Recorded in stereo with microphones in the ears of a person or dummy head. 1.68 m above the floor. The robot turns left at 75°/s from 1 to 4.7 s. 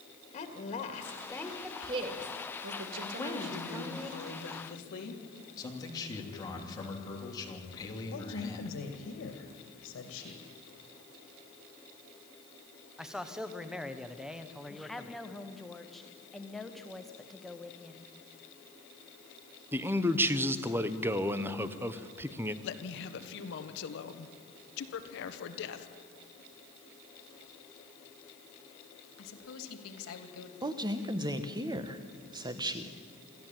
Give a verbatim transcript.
At last, thank the pigs. When she finally breathlessly, something she had drawn from her girdle shone palely in her hand. What they here? Said she. I saw Silvery Mary the other day and told her you were coming. I have no home, George, and no choice but to go with him. The angler chooses to let it go in the hope of picking it. Let me have a few moments alone to prepare for death. I suppose he thinks I would go. Old Jenkins ain't here, said she.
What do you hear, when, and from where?
0.3 s a woman speaking: 40° left, 2.0 m; by 4.1 s 165° left, 2.0 m
3.1 s a woman speaking: 170° left, 3 m; by 5.2 s 50° left, 3 m
5.6 s a man speaking: 25° left (ahead or behind), 3 m
8.1 s a woman speaking: 80° left, 2 m
13.0 s a man speaking: centre (ahead or behind), 1.1 m
14.7 s a woman speaking: 5° left (ahead or behind), 1.5 m
19.7 s a man speaking: 15° right (ahead or behind), 1.0 m
22.6 s a man speaking: 65° left (ahead or behind), 1.5 m
29.2 s a woman speaking: 85° left, 2.5 m
30.6 s a woman speaking: 20° right (ahead or behind), 1.2 m